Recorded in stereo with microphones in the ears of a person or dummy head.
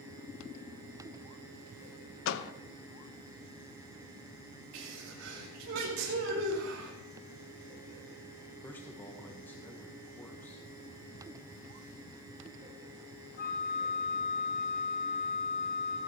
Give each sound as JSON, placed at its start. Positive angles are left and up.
{"t": 2.2, "sound": "a door slam", "side_deg": 70, "distance_m": 0.7}
{"t": 4.7, "sound": "a sneeze", "side_deg": -65, "distance_m": 2.5}
{"t": 8.6, "sound": "a man speaking", "side_deg": 10, "distance_m": 1.4}
{"t": 13.4, "sound": "a flute", "side_deg": 55, "distance_m": 3.5}